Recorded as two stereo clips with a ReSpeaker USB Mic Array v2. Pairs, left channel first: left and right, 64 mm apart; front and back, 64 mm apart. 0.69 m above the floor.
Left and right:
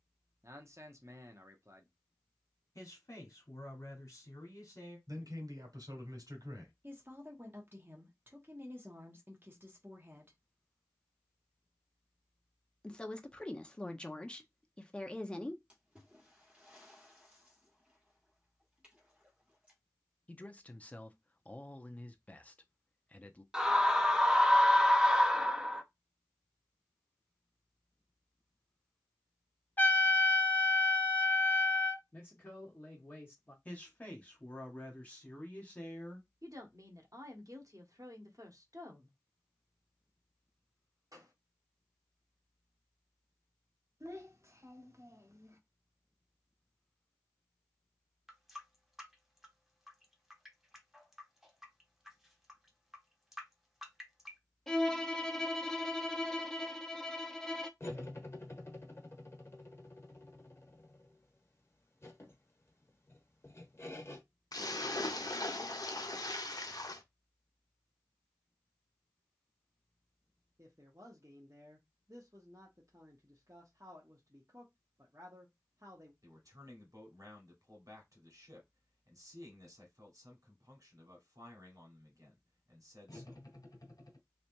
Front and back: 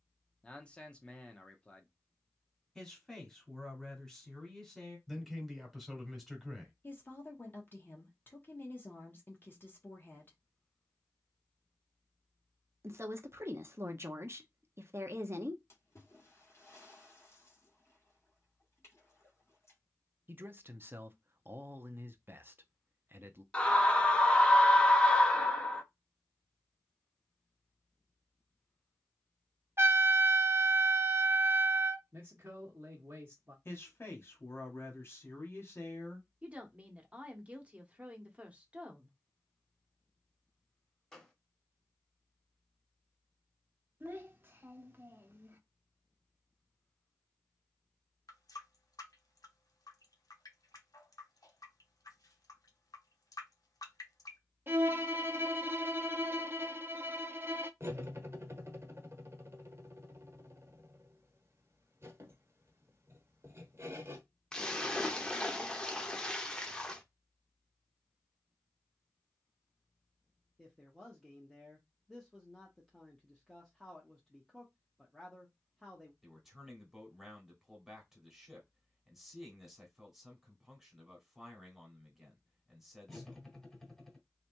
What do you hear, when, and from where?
0.4 s a man speaking: 65° right, 0.9 m
2.8 s a man speaking: 80° left, 2.0 m
5.1 s a man speaking: 85° right, 1.9 m
6.8 s a woman speaking: 45° right, 1.1 m
12.8 s a woman speaking: 160° left, 0.8 m
15.7 s a splash: 20° right, 1.8 m
20.3 s a man speaking: 145° left, 0.6 m
23.5 s a scream: 25° right, 0.8 m
29.8 s a trumpet: 145° left, 0.6 m
32.1 s a man speaking: 140° left, 1.4 m
33.6 s a man speaking: 30° left, 1.6 m
36.4 s a woman speaking: 110° right, 1.2 m
41.1 s a gunshot: 80° right, 1.7 m
44.0 s a child speaking: 125° right, 1.2 m
48.3 s a running tap: 5° right, 1.0 m
54.7 s a violin: 165° left, 0.6 m
57.8 s cutlery clinking: 135° left, 1.2 m
64.5 s a splash: 80° left, 0.7 m
70.6 s a man speaking: 85° right, 1.0 m
76.2 s a man speaking: 95° right, 2 m
83.1 s cutlery clinking: 85° left, 1.7 m